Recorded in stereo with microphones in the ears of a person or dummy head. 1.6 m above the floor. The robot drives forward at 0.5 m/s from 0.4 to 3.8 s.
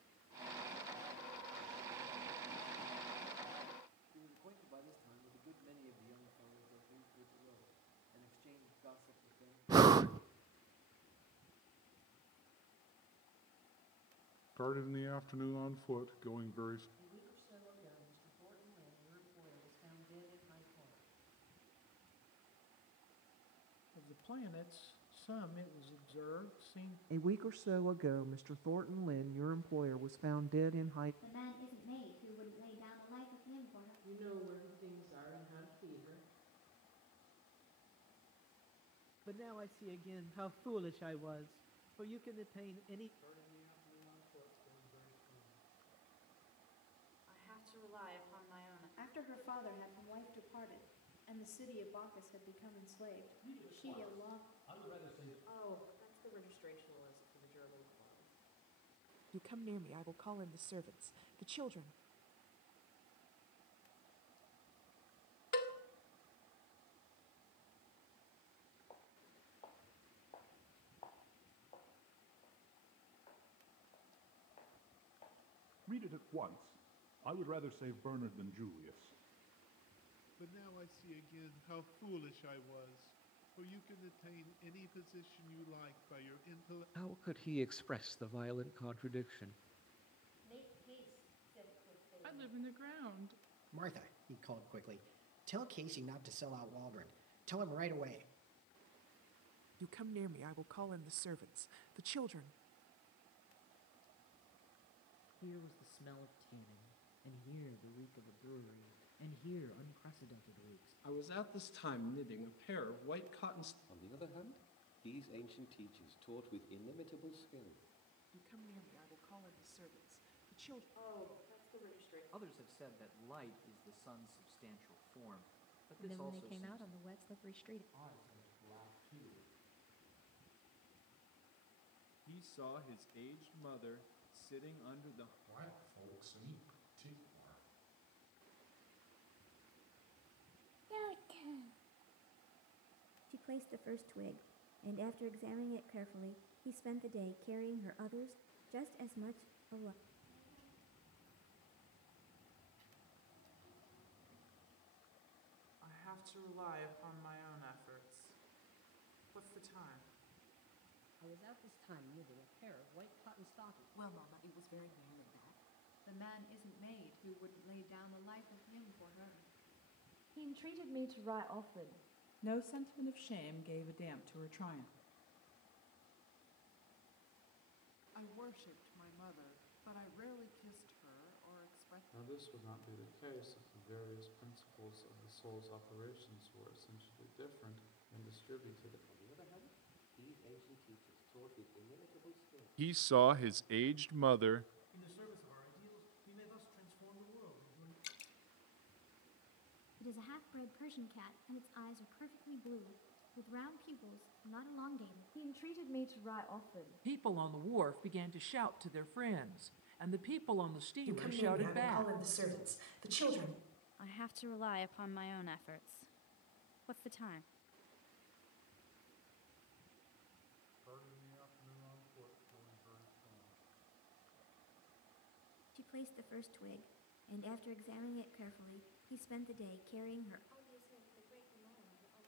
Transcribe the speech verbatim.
He was acquainted by this time with a good many of the young fellows that moved with the road, and exchanged gossip with them. Started in the afternoon on foot, going very... A week or so ago, Mister Thornton Wayne, your employer, was found dead in Hyde Park. Of the planets, some, it was observed, seemed... A week or so ago, Mister Thornton Lynn, your employer, was found dead in Hyde... The man isn't made who wouldn't lay down a life of him for her. You know where things are and how to feed her. But now I see again how foolish I was, for you can attain any... To rely upon my own. After her father had from life departed, and the city of Bacchus had become enslaved, she alone... I would rather say... Oh, that's the registration list for the German club. You come near me, I will call in the servants, the children. Read it at once. I would rather save Bernard than Julius. But now I see again how foolish I was, for you can attain any position you like by your intellect. How could he express the violent contradiction? Make haste, said quickly. I live in the ground. Martha, he called quickly, tell Casey not to sell out Waldron. Tell him right away. You come near me, I will call in the servants, the children. Here was the smell of tanning. And here the reek of a brewery, and here unprecedented reeks. I was at this time knitting a pair of white cotton... On the other hand, these ancient teachers taught with inimitable skill. You come near me, I will call in the servants, the children. Oh, that's the registration. Others have said that light is the sun's substantial form, but this also... And then when they came out on the wet, slippery street... I was black too. He saw his aged mother sitting under the... Black folks need... She placed the first twig, and after examining it carefully, he spent the day carrying her others just as much alone. I have to rely upon my own efforts. What's the time? I was at this time knitting a pair of white cotton stockings. Well, Mama, it was very nearly that. The man isn't made who wouldn't lay down the life of him for her. He entreated me to write often. No sentiment of shame gave a damp to her triumph. I worshipped my mother, but I rarely kissed her or expressed... Now this would not be the case if the various principles of the soul's operations were essentially different and distributed. On the other hand, these ancient teachers taught with inimitable skill. He saw his aged mother... In the service of our ideals, we may thus transform the world. It is a half-bred Persian cat, and its eyes are perfectly blue, with round pupils, not elongated. He entreated me to write often. People on the wharf began to shout to their friends, and the people on the steamer shouted in, back. Call in the servants, the children. I have to rely upon my own efforts. What's the time? Started in the afternoon on foot, going very strong. She placed the first twig, and after examining it carefully, he spent the day carrying her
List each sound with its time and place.
4.1 s a man speaking: 40° right (ahead or behind), 4 m
9.7 s breathing: 20° right (ahead or behind), 0.6 m
14.6 s a man speaking: 20° left (ahead or behind), 1.2 m
17.0 s a woman speaking: 15° right (ahead or behind), 9.5 m
23.9 s a man speaking: 60° left (ahead or behind), 2 m
27.1 s a woman speaking: 60° right (ahead or behind), 0.8 m
31.2 s a woman speaking: 60° left (ahead or behind), 4 m
34.0 s a woman speaking: 50° right (ahead or behind), 5 m
39.3 s a man speaking: 5° right (ahead or behind), 0.7 m
43.2 s a man speaking: 35° left (ahead or behind), 6 m
47.3 s a woman speaking: 10° right (ahead or behind), 7.5 m
49.0 s a woman speaking: 45° left (ahead or behind), 5 m
53.4 s a man speaking: 25° left (ahead or behind), 7.5 m
55.5 s a woman speaking: 55° left (ahead or behind), 5.5 m
59.3 s a woman speaking: 25° right (ahead or behind), 0.8 m
65.5 s a cowbell: 45° left (ahead or behind), 1.4 m
68.9 s footsteps: 25° left (ahead or behind), 2 m; by 75.3 s 30° left (ahead or behind), 7 m
75.9 s a man speaking: 30° right (ahead or behind), 1.1 m
80.4 s a man speaking: 40° left (ahead or behind), 1.5 m
87.0 s a man speaking: centre (ahead or behind), 0.8 m
90.4 s a woman speaking: 5° right (ahead or behind), 8 m
92.2 s a woman speaking: 60° right (ahead or behind), 2 m
93.7 s a man speaking: 40° right (ahead or behind), 2 m
99.8 s a woman speaking: 70° right (ahead or behind), 0.7 m
105.4 s a man speaking: 60° left (ahead or behind), 1.3 m
111.0 s a man speaking: 55° left (ahead or behind), 2 m
113.9 s a man speaking: 30° left (ahead or behind), 2.5 m
118.3 s a woman speaking: centre (ahead or behind), 2.5 m
121.0 s a woman speaking: 40° left (ahead or behind), 6 m
122.3 s a man speaking: centre (ahead or behind), 1.9 m
126.0 s a woman speaking: 5° left (ahead or behind), 2.0 m
127.9 s a man speaking: 25° right (ahead or behind), 9 m
132.3 s a man speaking: 65° left (ahead or behind), 1.3 m
135.5 s a man speaking: 75° right (ahead or behind), 8.5 m
140.9 s a child speaking: 25° right (ahead or behind), 0.6 m
143.3 s a woman speaking: 50° right (ahead or behind), 1.1 m
150.0 s a child speaking: 40° right (ahead or behind), 9.5 m
155.8 s a woman speaking: 80° right, 4.5 m
161.2 s a man speaking: 50° right (ahead or behind), 1.5 m
163.9 s a woman speaking: 75° left (ahead or behind), 2.5 m
166.1 s a woman speaking: 75° left (ahead or behind), 4 m
170.4 s a woman speaking: 15° right (ahead or behind), 2.5 m
172.4 s a woman speaking: 45° left (ahead or behind), 2 m
178.2 s a woman speaking: 80° left, 2.5 m
182.1 s a man speaking: 25° left (ahead or behind), 4.5 m
189.1 s a man speaking: 20° left (ahead or behind), 4.5 m
192.8 s a man speaking: 65° right (ahead or behind), 0.5 m
194.9 s a man speaking: 80° left, 6 m
198.0 s dripping: 60° left (ahead or behind), 1.5 m
200.0 s a woman speaking: 75° left (ahead or behind), 2.5 m
205.3 s a woman speaking: 15° left (ahead or behind), 2.5 m
207.1 s a woman speaking: 60° right (ahead or behind), 1.1 m
211.1 s a woman speaking: 70° right (ahead or behind), 8 m
214.0 s a woman speaking: 35° left (ahead or behind), 0.5 m
220.8 s a man speaking: 10° right (ahead or behind), 5.5 m
225.8 s a woman speaking: 80° left, 2.5 m
230.5 s a woman speaking: centre (ahead or behind), 7.5 m